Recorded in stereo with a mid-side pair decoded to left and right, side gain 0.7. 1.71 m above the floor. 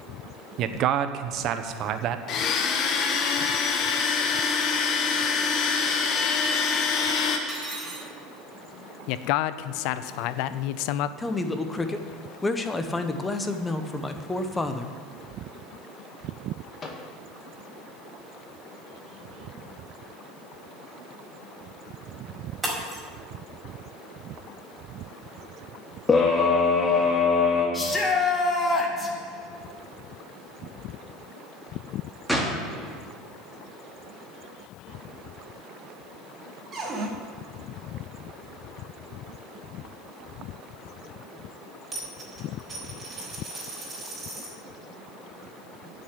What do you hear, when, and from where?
0.6 s a man speaking: 55° right, 1.0 m
2.3 s a blender: 45° left, 1.5 m
7.5 s cutlery clinking: 25° right, 3 m
9.1 s a man speaking: 65° left, 0.6 m
11.2 s a man speaking: 15° left, 1.1 m
16.8 s a microwave: 30° left, 2 m
22.6 s breaking glass: 10° right, 5 m
26.1 s a scream: 20° left, 2.5 m
27.7 s a shout: 20° left, 2.5 m
32.3 s a gunshot: 5° right, 3 m
36.7 s a cupboard door: 35° right, 4 m
41.9 s a dropped coin: 20° right, 4 m